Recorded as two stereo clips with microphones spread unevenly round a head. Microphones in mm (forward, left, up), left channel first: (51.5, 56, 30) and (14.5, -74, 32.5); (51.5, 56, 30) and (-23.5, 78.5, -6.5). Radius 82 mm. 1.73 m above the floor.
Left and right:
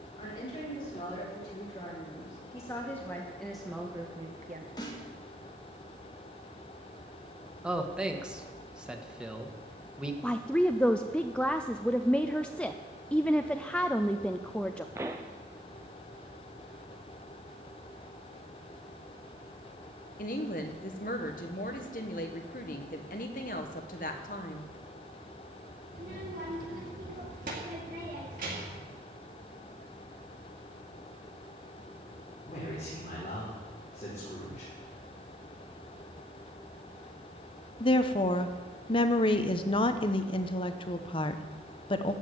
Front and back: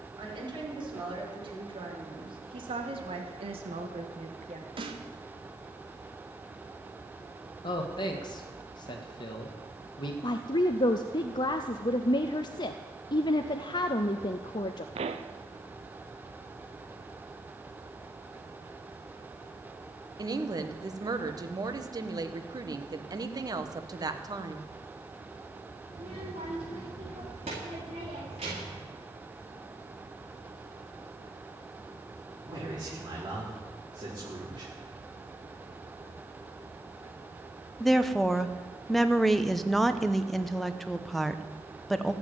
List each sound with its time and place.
0.2 s a woman speaking: 135° left, 5 m; by 4.7 s 145° right, 1.1 m
4.8 s a snare drum: 140° left, 1.5 m
7.6 s a man speaking: 25° right, 1.5 m
10.2 s a woman speaking: 10° right, 0.5 m
14.9 s a pop: straight behind, 0.6 m
20.2 s a woman speaking: 115° left, 1.2 m
25.9 s a child speaking: 145° right, 2.0 m
32.5 s a man speaking: 125° left, 4.5 m
37.8 s a woman speaking: 40° left, 0.7 m